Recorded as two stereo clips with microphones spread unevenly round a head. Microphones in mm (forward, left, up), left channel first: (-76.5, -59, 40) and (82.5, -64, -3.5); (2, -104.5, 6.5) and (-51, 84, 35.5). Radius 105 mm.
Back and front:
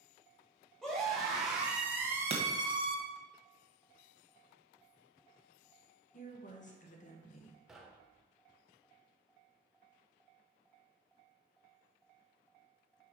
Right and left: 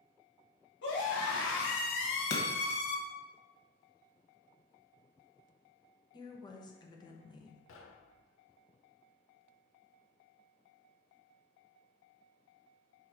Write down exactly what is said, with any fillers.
Here was evidently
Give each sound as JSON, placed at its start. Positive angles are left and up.
{"t": 0.8, "sound": "a scream", "azimuth_deg": -90, "distance_m": 2.5}
{"t": 2.3, "sound": "breaking glass", "azimuth_deg": -60, "distance_m": 1.6}
{"t": 6.1, "sound": "a woman speaking", "azimuth_deg": -140, "distance_m": 1.3}
{"t": 7.7, "sound": "knocking", "azimuth_deg": -90, "distance_m": 1.1}